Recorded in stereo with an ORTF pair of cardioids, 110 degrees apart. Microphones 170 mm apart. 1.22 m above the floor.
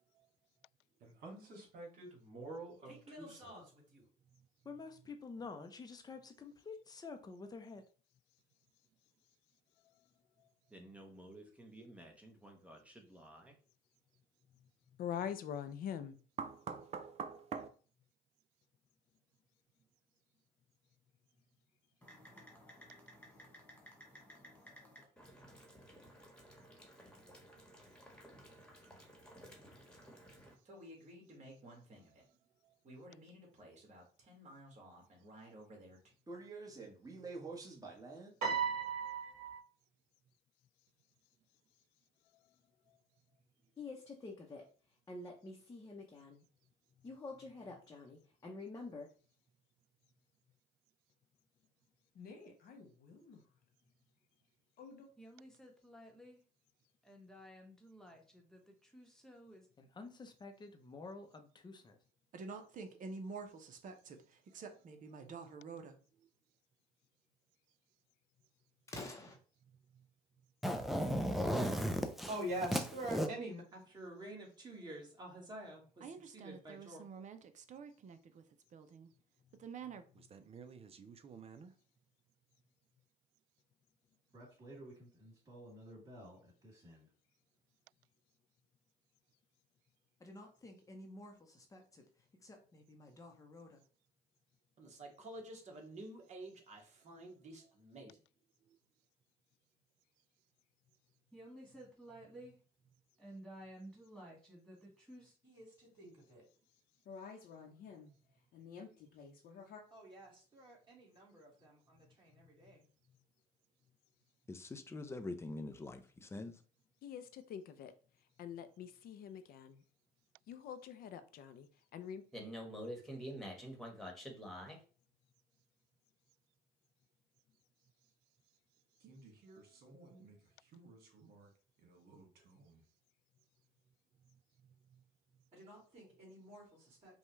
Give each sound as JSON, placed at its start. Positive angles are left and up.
{"t": 1.0, "sound": "a man speaking", "azimuth_deg": -65, "distance_m": 2.0}
{"t": 2.9, "sound": "a man speaking", "azimuth_deg": -50, "distance_m": 3.0}
{"t": 4.7, "sound": "a woman speaking", "azimuth_deg": 25, "distance_m": 0.7}
{"t": 10.7, "sound": "a man speaking", "azimuth_deg": -5, "distance_m": 0.9}
{"t": 15.0, "sound": "a woman speaking", "azimuth_deg": 60, "distance_m": 0.6}
{"t": 16.4, "sound": "knocking", "azimuth_deg": -40, "distance_m": 0.5}
{"t": 22.0, "sound": "typing on a keyboard", "azimuth_deg": 10, "distance_m": 1.6}
{"t": 25.2, "sound": "boiling", "azimuth_deg": 5, "distance_m": 1.3}
{"t": 30.6, "sound": "a man speaking", "azimuth_deg": -40, "distance_m": 2.0}
{"t": 36.3, "sound": "a man speaking", "azimuth_deg": -20, "distance_m": 1.3}
{"t": 38.4, "sound": "a piano", "azimuth_deg": -45, "distance_m": 2.5}
{"t": 43.8, "sound": "a woman speaking", "azimuth_deg": 20, "distance_m": 0.9}
{"t": 52.1, "sound": "a woman speaking", "azimuth_deg": 60, "distance_m": 1.3}
{"t": 55.2, "sound": "a woman speaking", "azimuth_deg": 5, "distance_m": 1.1}
{"t": 59.8, "sound": "a man speaking", "azimuth_deg": 25, "distance_m": 0.7}
{"t": 62.3, "sound": "a woman speaking", "azimuth_deg": -50, "distance_m": 0.9}
{"t": 68.9, "sound": "an explosion", "azimuth_deg": 20, "distance_m": 0.9}
{"t": 70.6, "sound": "a zipper", "azimuth_deg": 0, "distance_m": 0.5}
{"t": 72.3, "sound": "a woman speaking", "azimuth_deg": -40, "distance_m": 2.5}
{"t": 73.7, "sound": "a woman speaking", "azimuth_deg": -25, "distance_m": 1.8}
{"t": 76.0, "sound": "a woman speaking", "azimuth_deg": -45, "distance_m": 0.6}
{"t": 80.1, "sound": "a man speaking", "azimuth_deg": -35, "distance_m": 0.6}
{"t": 84.3, "sound": "a man speaking", "azimuth_deg": -25, "distance_m": 3.5}
{"t": 90.2, "sound": "a woman speaking", "azimuth_deg": 20, "distance_m": 0.8}
{"t": 94.8, "sound": "a man speaking", "azimuth_deg": -45, "distance_m": 1.4}
{"t": 101.3, "sound": "a woman speaking", "azimuth_deg": -5, "distance_m": 1.8}
{"t": 105.4, "sound": "a woman speaking", "azimuth_deg": -25, "distance_m": 3.0}
{"t": 107.0, "sound": "a woman speaking", "azimuth_deg": 70, "distance_m": 0.9}
{"t": 109.9, "sound": "a woman speaking", "azimuth_deg": -30, "distance_m": 2.0}
{"t": 114.5, "sound": "a man speaking", "azimuth_deg": 15, "distance_m": 0.6}
{"t": 117.0, "sound": "a woman speaking", "azimuth_deg": 60, "distance_m": 0.6}
{"t": 122.3, "sound": "a man speaking", "azimuth_deg": 0, "distance_m": 1.4}
{"t": 129.0, "sound": "a man speaking", "azimuth_deg": -65, "distance_m": 1.8}
{"t": 135.5, "sound": "a woman speaking", "azimuth_deg": -40, "distance_m": 2.5}